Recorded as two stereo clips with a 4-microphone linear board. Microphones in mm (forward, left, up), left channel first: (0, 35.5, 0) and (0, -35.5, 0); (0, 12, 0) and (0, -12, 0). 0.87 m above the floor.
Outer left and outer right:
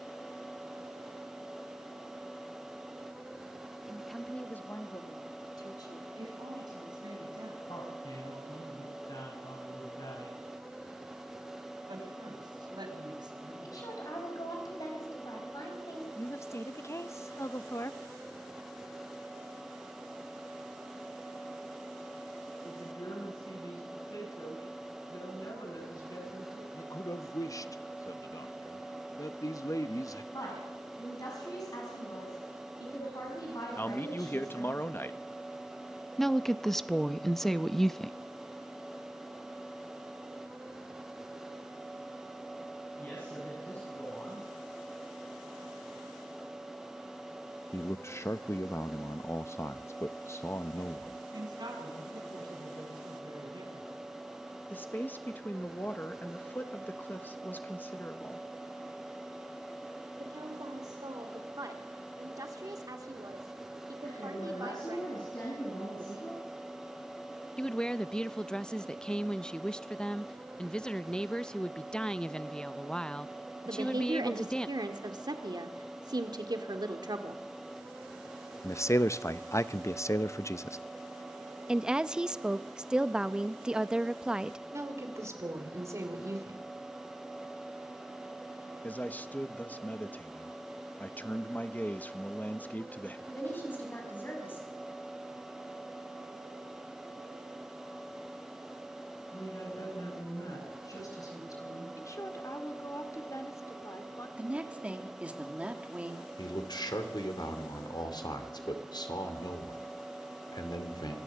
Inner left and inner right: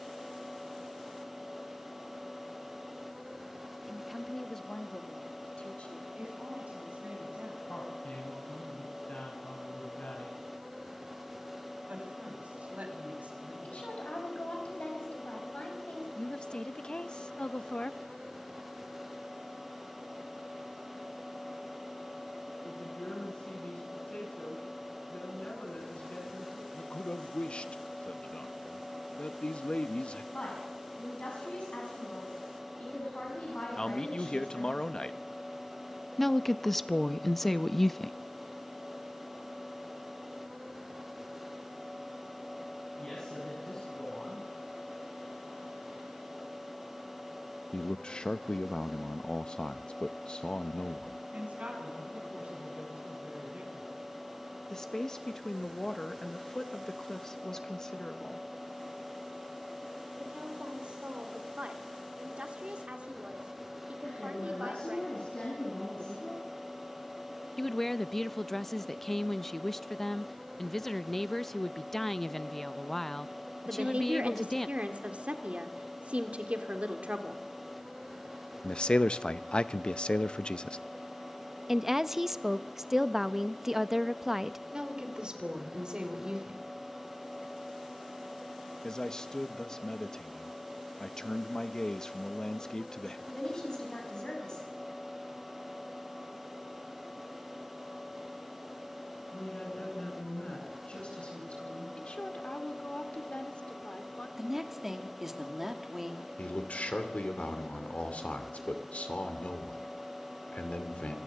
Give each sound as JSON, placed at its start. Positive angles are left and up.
{"t": 3.9, "sound": "a woman speaking", "side_deg": -10, "distance_m": 1.7}
{"t": 6.2, "sound": "a woman speaking", "side_deg": -75, "distance_m": 5.5}
{"t": 7.7, "sound": "a man speaking", "side_deg": 70, "distance_m": 7.5}
{"t": 11.9, "sound": "a woman speaking", "side_deg": -80, "distance_m": 6.0}
{"t": 13.6, "sound": "a woman speaking", "side_deg": 60, "distance_m": 6.5}
{"t": 16.2, "sound": "a woman speaking", "side_deg": 40, "distance_m": 0.7}
{"t": 22.6, "sound": "a woman speaking", "side_deg": 65, "distance_m": 8.5}
{"t": 26.7, "sound": "a man speaking", "side_deg": 50, "distance_m": 1.0}
{"t": 30.3, "sound": "a woman speaking", "side_deg": 60, "distance_m": 6.0}
{"t": 33.8, "sound": "a man speaking", "side_deg": 35, "distance_m": 1.1}
{"t": 36.2, "sound": "a woman speaking", "side_deg": 5, "distance_m": 0.7}
{"t": 43.0, "sound": "a man speaking", "side_deg": 30, "distance_m": 7.0}
{"t": 47.7, "sound": "a man speaking", "side_deg": 40, "distance_m": 0.5}
{"t": 51.3, "sound": "a man speaking", "side_deg": -70, "distance_m": 7.0}
{"t": 54.7, "sound": "a woman speaking", "side_deg": 25, "distance_m": 1.1}
{"t": 60.2, "sound": "a woman speaking", "side_deg": -65, "distance_m": 2.5}
{"t": 61.6, "sound": "a woman speaking", "side_deg": -55, "distance_m": 3.0}
{"t": 64.0, "sound": "a woman speaking", "side_deg": 70, "distance_m": 8.0}
{"t": 67.6, "sound": "a woman speaking", "side_deg": 10, "distance_m": 0.5}
{"t": 73.7, "sound": "a woman speaking", "side_deg": -70, "distance_m": 2.0}
{"t": 78.6, "sound": "a man speaking", "side_deg": 45, "distance_m": 0.6}
{"t": 81.7, "sound": "a woman speaking", "side_deg": -10, "distance_m": 0.7}
{"t": 84.7, "sound": "a woman speaking", "side_deg": -40, "distance_m": 3.0}
{"t": 88.8, "sound": "a man speaking", "side_deg": 25, "distance_m": 1.0}
{"t": 93.3, "sound": "a woman speaking", "side_deg": 30, "distance_m": 5.5}
{"t": 99.3, "sound": "a woman speaking", "side_deg": 55, "distance_m": 9.5}
{"t": 102.0, "sound": "a woman speaking", "side_deg": 50, "distance_m": 2.0}
{"t": 104.4, "sound": "a woman speaking", "side_deg": -15, "distance_m": 2.0}
{"t": 106.4, "sound": "a man speaking", "side_deg": 80, "distance_m": 2.5}